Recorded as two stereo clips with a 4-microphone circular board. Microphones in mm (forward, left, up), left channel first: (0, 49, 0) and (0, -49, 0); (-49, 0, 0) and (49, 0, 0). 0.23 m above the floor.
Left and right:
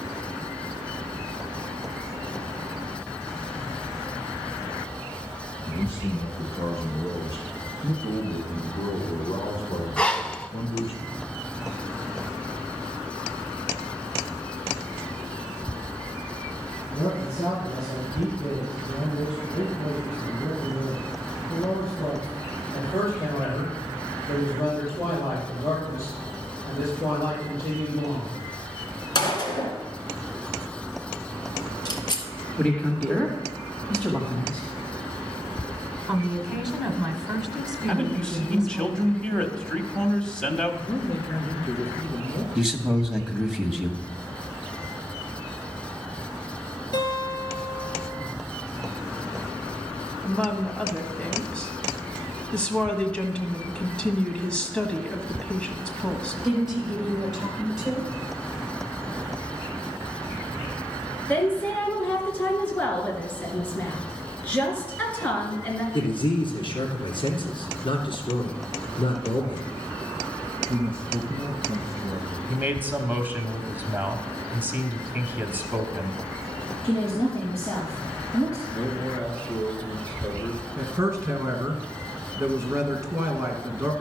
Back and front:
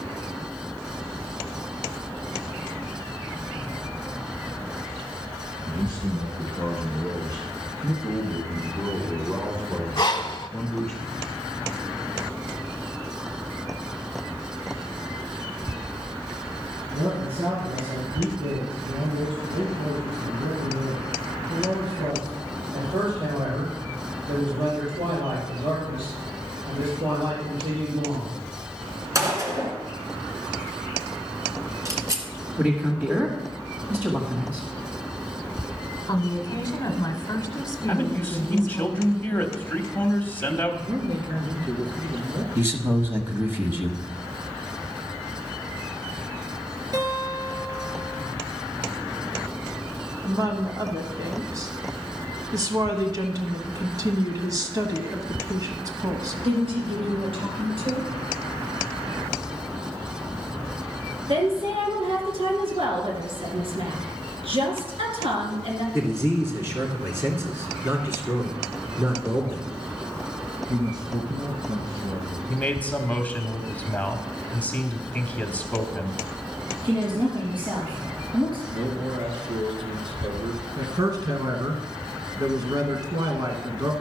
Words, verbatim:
Instinct for cars on the roads. Looked over and the girls were aroused by wonders. North and south of us are deep bays, beyond which big lakes and river the lowest spots. At first, however, there was rather twilight and darkness, and this twilight continued on. Would he come here? Mister Buckhands. On the occasion of my first experience... Haven't you seen children here at the street corners send out... You suppose I could refuse you? Among other things, the swarthy gentleman continued his study of the patient's pulse. Didn't he give you a talking to? Then say I will have the time as well, whether said Miss Mac. Just a tongue and that... The disease has sharpened my senses, not destroyed, not dulled them. He made some motion with his mouth and seemed to think he had spoken. He knows nothing himself. At first, however, there was rather twilight and darkness.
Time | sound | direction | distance
5.7 | a man speaking | 20° left | 3 m
10.0 | breathing | 165° left | 0.7 m
16.9 | a man speaking | 15° right | 5.5 m
22.7 | a man speaking | 20° left | 6.5 m
29.1 | a gunshot | 55° left | 2 m
32.6 | a man speaking | 35° left | 1.6 m
36.1 | a woman speaking | 170° right | 1.2 m
37.9 | a man speaking | 160° left | 1.0 m
40.8 | a man speaking | 25° left | 3 m
42.5 | a man speaking | 15° right | 1.1 m
46.9 | a guitar | 45° left | 4 m
50.2 | a woman speaking | 15° left | 1.4 m
56.4 | a woman speaking | 5° right | 5.5 m
61.3 | a woman speaking | 15° left | 3 m
65.9 | a man speaking | 65° left | 2.5 m
70.7 | a man speaking | 35° right | 2.0 m
72.5 | a man speaking | 130° right | 1.0 m
76.8 | a woman speaking | 30° left | 4.5 m
78.7 | a man speaking | 10° left | 2.5 m
80.8 | a man speaking | 35° right | 2 m